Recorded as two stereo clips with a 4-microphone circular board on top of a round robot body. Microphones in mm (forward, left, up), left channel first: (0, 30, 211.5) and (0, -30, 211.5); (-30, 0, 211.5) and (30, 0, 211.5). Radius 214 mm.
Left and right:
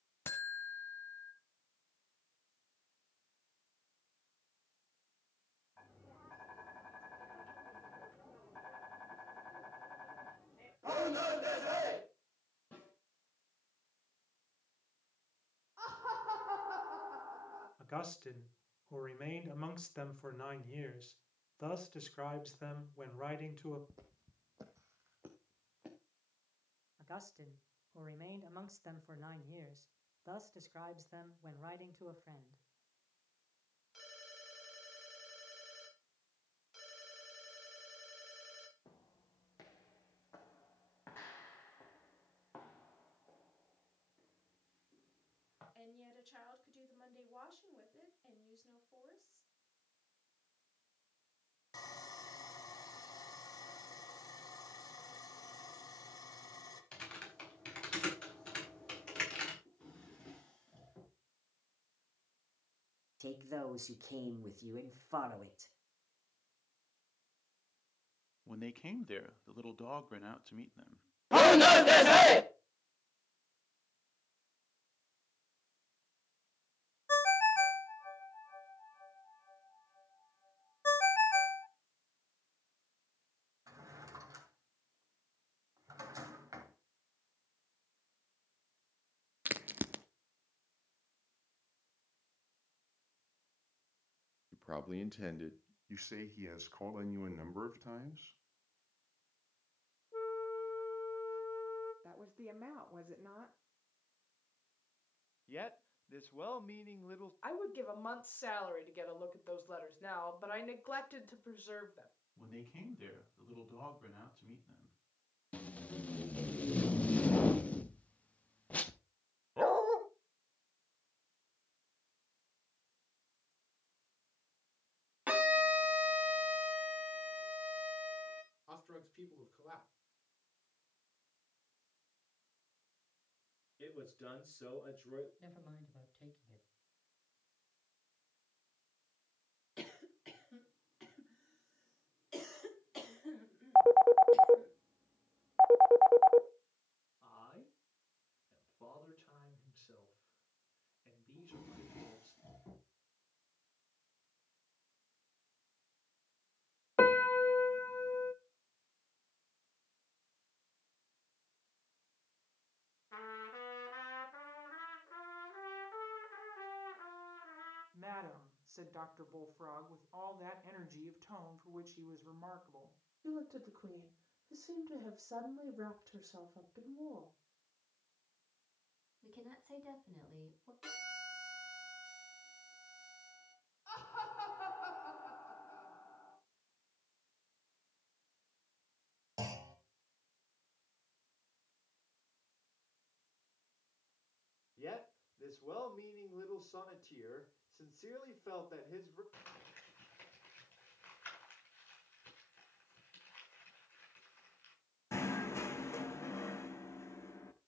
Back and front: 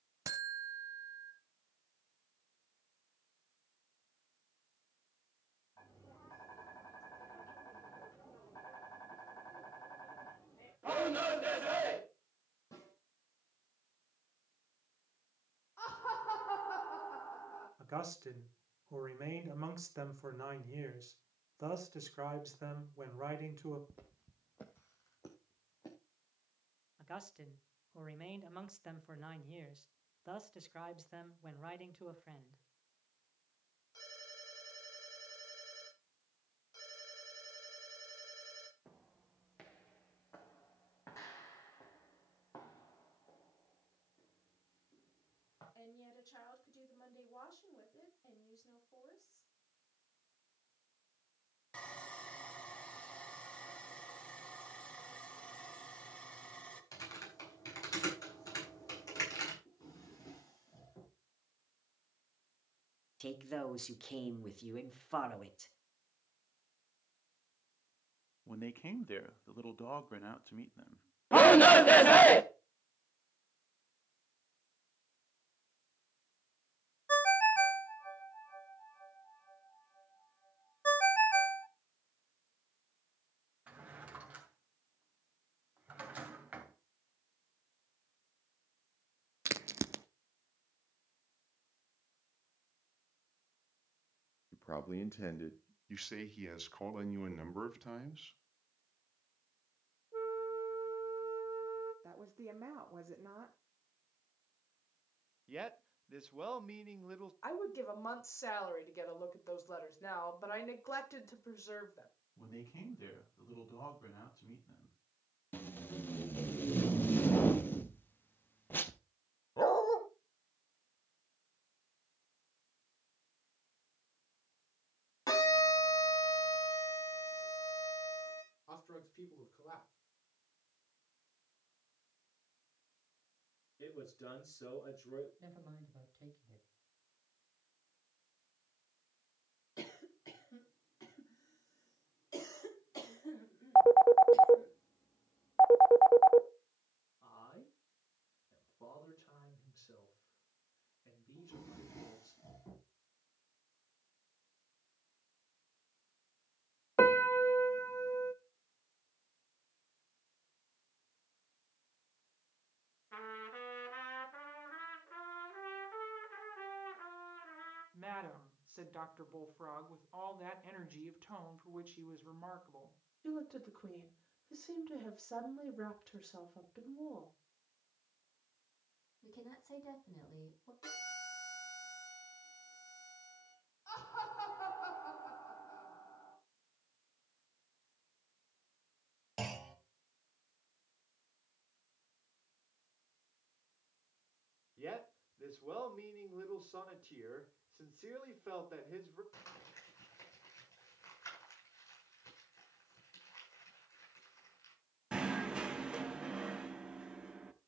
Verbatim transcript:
Augustine, who remained amongst them for nine years, thus describes them when writing to a Augustine, who remained amongst them for nine years, thus describes them when writing to a friend. And yet a child could do the Monday washing with it and use no force? Take those who came with you and follow it. When they came there, the little dog ran out to meet them. You probably intended. You say he has called on you a number of times? That was the amount, was it not? Yet, this well-meaning little... I would give a month's salary to get a look at those letters now, but I neglected to preserve them. When they came there, the little dog ran out to meet them. Off drugs people would collapse. It was done so adroit. Never mind about taking it. I am Father Time himself, and these are my words. Madam, said Doctor Bullfrog with all that energy of tone for which he was remarkable. He looked at the Queen, who seemed to have suddenly wrapped herself up in wool. We cannot say definitely what... Yet, this well-meaning little sonneteer sincerely felt that his...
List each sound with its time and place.
0.2 s a buzzer: 35° left, 0.6 m
5.8 s tapping: 160° left, 7.5 m
10.8 s a shout: 60° right, 3.5 m
12.7 s a snare drum: 155° left, 10 m
15.8 s laughter: 135° right, 2.0 m
17.8 s a man speaking: 15° left, 2.5 m
23.9 s footsteps: 55° right, 1.2 m; by 25.9 s 165° right, 2.5 m
27.0 s a man speaking: 75° right, 1.5 m
33.9 s a ringtone: straight behind, 8.5 m
38.9 s footsteps: 80° left, 1.7 m; by 45.6 s 170° left, 6 m
45.8 s a woman speaking: straight behind, 5 m
51.7 s sawing: 110° left, 1.5 m
56.9 s typing on a keyboard: 160° left, 5 m
59.6 s a drawer: 160° left, 3.5 m
63.2 s a man speaking: 100° right, 2 m
68.5 s a man speaking: 160° left, 1.1 m
71.3 s a shout: straight behind, 1.1 m
77.1 s a ringtone: 130° left, 0.8 m
83.7 s a drawer: 70° right, 2.5 m
89.5 s a crack: 35° right, 0.7 m
94.5 s a man speaking: straight behind, 0.9 m
95.9 s a man speaking: 85° right, 1.5 m
100.1 s a flute: 40° left, 1.4 m
102.0 s a woman speaking: 35° right, 1.4 m
105.5 s a man speaking: 65° left, 1.2 m
107.4 s a woman speaking: 145° left, 2.5 m
112.4 s a man speaking: 165° left, 7 m
115.5 s tape being pulled: 145° left, 1.2 m
119.6 s a dog barking: 165° right, 1.1 m
125.3 s a violin: 160° right, 0.6 m
128.7 s a man speaking: straight behind, 7 m
133.8 s a man speaking: 155° left, 8.5 m
135.4 s a man speaking: 10° left, 3.5 m
139.8 s a cough: 175° left, 9 m
143.8 s a phone ringing: 155° right, 0.6 m
147.2 s a man speaking: 155° left, 7 m
151.3 s a drawer: 140° left, 6.5 m
157.0 s a piano: 140° left, 0.8 m
163.1 s a trumpet: 125° left, 2 m
167.9 s a woman speaking: 65° right, 2 m
173.2 s a woman speaking: 95° right, 3 m
179.2 s a woman speaking: 160° right, 5 m
180.8 s a violin: 175° right, 4 m
183.9 s laughter: 140° left, 6 m
189.4 s a clunk: 90° right, 2 m
194.8 s a man speaking: 65° left, 2 m
199.3 s crumpling: 150° left, 7.5 m
205.1 s knocking: 70° left, 1.4 m